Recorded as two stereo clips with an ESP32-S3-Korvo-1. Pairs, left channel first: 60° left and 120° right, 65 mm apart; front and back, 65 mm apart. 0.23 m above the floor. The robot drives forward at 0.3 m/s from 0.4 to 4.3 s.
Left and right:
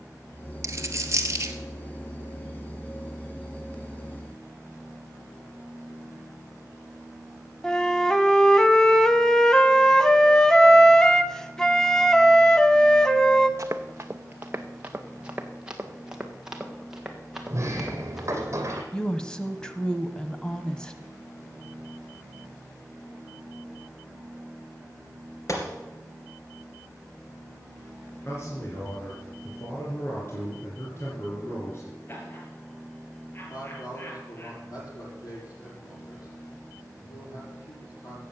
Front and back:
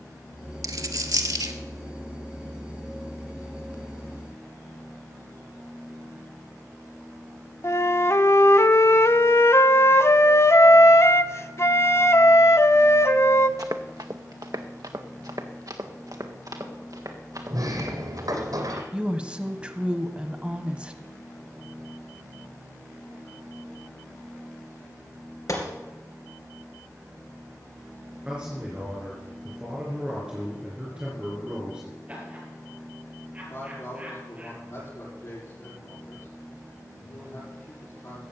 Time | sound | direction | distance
0.6 | a dropped coin | 160° right | 1.2 m
7.6 | a flute | 15° right | 0.6 m
13.6 | running footsteps | 160° right | 1.0 m
17.5 | a sliding door | 165° right | 2.5 m
18.9 | a woman speaking | 125° left | 1.0 m
25.5 | a gunshot | 25° left | 2.5 m
28.2 | a man speaking | 105° left | 3.5 m
32.1 | laughter | 115° left | 4.5 m
33.5 | a man speaking | 40° left | 9 m